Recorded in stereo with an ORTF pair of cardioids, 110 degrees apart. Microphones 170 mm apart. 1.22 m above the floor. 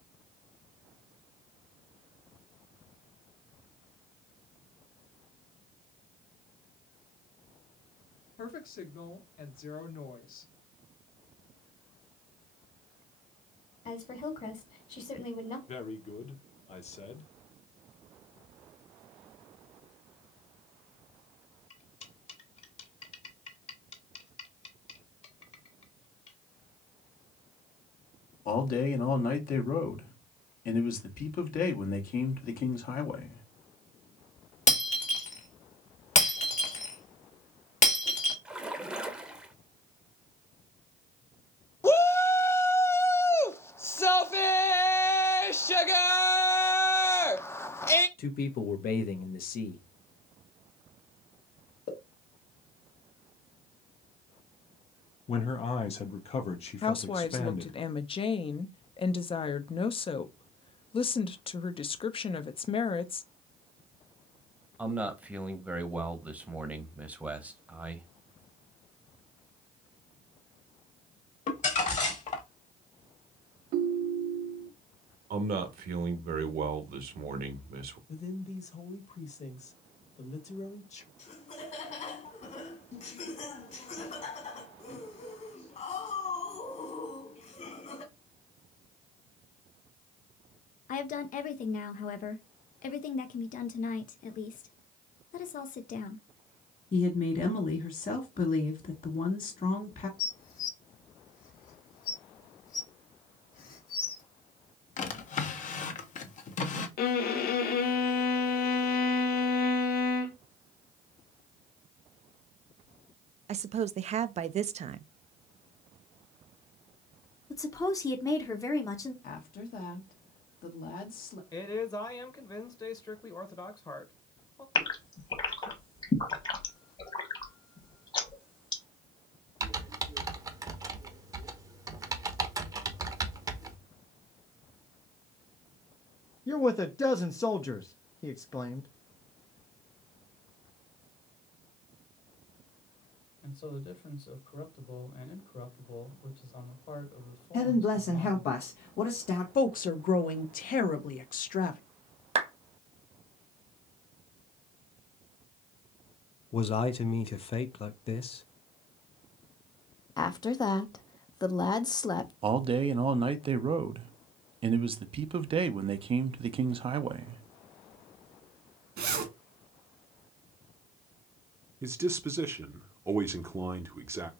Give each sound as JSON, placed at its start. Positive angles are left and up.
{"t": 8.4, "sound": "a woman speaking", "azimuth_deg": 60, "distance_m": 1.4}
{"t": 13.8, "sound": "a woman speaking", "azimuth_deg": 45, "distance_m": 1.6}
{"t": 15.7, "sound": "a man speaking", "azimuth_deg": 40, "distance_m": 1.0}
{"t": 21.7, "sound": "cutlery clinking", "azimuth_deg": 40, "distance_m": 1.7}
{"t": 28.4, "sound": "a man speaking", "azimuth_deg": 60, "distance_m": 1.3}
{"t": 34.7, "sound": "breaking glass", "azimuth_deg": 45, "distance_m": 1.4}
{"t": 38.5, "sound": "a splash", "azimuth_deg": -5, "distance_m": 0.9}
{"t": 41.8, "sound": "a shout", "azimuth_deg": 15, "distance_m": 0.7}
{"t": 48.2, "sound": "a man speaking", "azimuth_deg": 60, "distance_m": 0.9}
{"t": 51.9, "sound": "a pop", "azimuth_deg": 70, "distance_m": 1.3}
{"t": 55.3, "sound": "a man speaking", "azimuth_deg": 35, "distance_m": 0.6}
{"t": 56.8, "sound": "a woman speaking", "azimuth_deg": 30, "distance_m": 0.6}
{"t": 64.8, "sound": "a man speaking", "azimuth_deg": -10, "distance_m": 1.0}
{"t": 71.5, "sound": "crumpling", "azimuth_deg": 45, "distance_m": 1.6}
{"t": 73.7, "sound": "a ringtone", "azimuth_deg": -65, "distance_m": 0.5}
{"t": 75.3, "sound": "a man speaking", "azimuth_deg": -65, "distance_m": 1.2}
{"t": 78.1, "sound": "a woman speaking", "azimuth_deg": 40, "distance_m": 1.4}
{"t": 81.2, "sound": "laughter", "azimuth_deg": 45, "distance_m": 1.9}
{"t": 90.9, "sound": "a woman speaking", "azimuth_deg": 55, "distance_m": 0.7}
{"t": 96.9, "sound": "a woman speaking", "azimuth_deg": 35, "distance_m": 1.6}
{"t": 100.2, "sound": "dishes clattering", "azimuth_deg": 55, "distance_m": 1.3}
{"t": 105.0, "sound": "a drawer", "azimuth_deg": 50, "distance_m": 0.9}
{"t": 107.0, "sound": "a violin", "azimuth_deg": 60, "distance_m": 0.7}
{"t": 113.5, "sound": "a woman speaking", "azimuth_deg": -40, "distance_m": 0.5}
{"t": 117.5, "sound": "a woman speaking", "azimuth_deg": 20, "distance_m": 0.8}
{"t": 119.2, "sound": "a woman speaking", "azimuth_deg": 55, "distance_m": 1.2}
{"t": 121.5, "sound": "a man speaking", "azimuth_deg": 20, "distance_m": 1.1}
{"t": 124.8, "sound": "a gasp", "azimuth_deg": 30, "distance_m": 1.3}
{"t": 129.6, "sound": "typing on a keyboard", "azimuth_deg": -20, "distance_m": 0.8}
{"t": 136.5, "sound": "a man speaking", "azimuth_deg": 20, "distance_m": 0.5}
{"t": 143.4, "sound": "a man speaking", "azimuth_deg": 50, "distance_m": 1.7}
{"t": 147.5, "sound": "a man speaking", "azimuth_deg": 70, "distance_m": 1.0}
{"t": 149.6, "sound": "a woman speaking", "azimuth_deg": 55, "distance_m": 0.8}
{"t": 152.3, "sound": "a clap", "azimuth_deg": -40, "distance_m": 1.0}
{"t": 156.5, "sound": "a man speaking", "azimuth_deg": 35, "distance_m": 0.5}
{"t": 160.2, "sound": "a woman speaking", "azimuth_deg": 25, "distance_m": 0.6}
{"t": 162.4, "sound": "a man speaking", "azimuth_deg": -35, "distance_m": 0.6}
{"t": 169.0, "sound": "a zipper", "azimuth_deg": -70, "distance_m": 1.8}
{"t": 171.8, "sound": "a man speaking", "azimuth_deg": -15, "distance_m": 0.7}